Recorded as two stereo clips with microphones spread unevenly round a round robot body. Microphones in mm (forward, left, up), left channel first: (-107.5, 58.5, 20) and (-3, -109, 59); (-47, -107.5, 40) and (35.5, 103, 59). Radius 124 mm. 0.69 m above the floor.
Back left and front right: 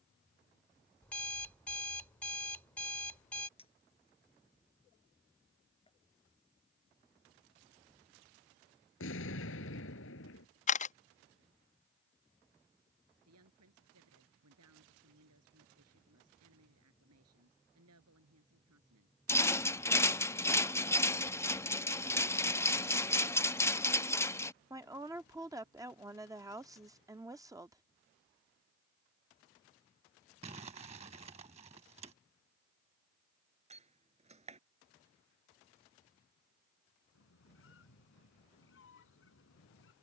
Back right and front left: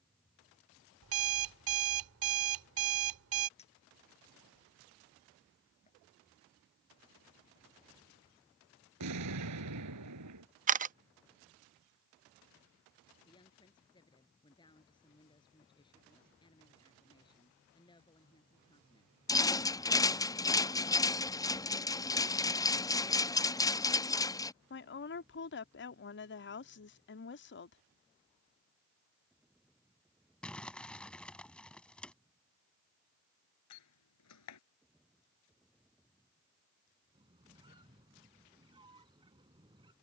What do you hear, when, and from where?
1.0 s an alarm clock: 40° left
3.6 s a clink: 175° right
9.0 s an explosion: 80° left
10.7 s a camera shutter: 115° left
13.2 s a woman speaking: 40° right
19.3 s a rattle: 175° right
24.7 s a woman speaking: 135° right
30.4 s crumpling: 20° right
33.7 s a door slam: 115° right
37.1 s a squeak: 140° left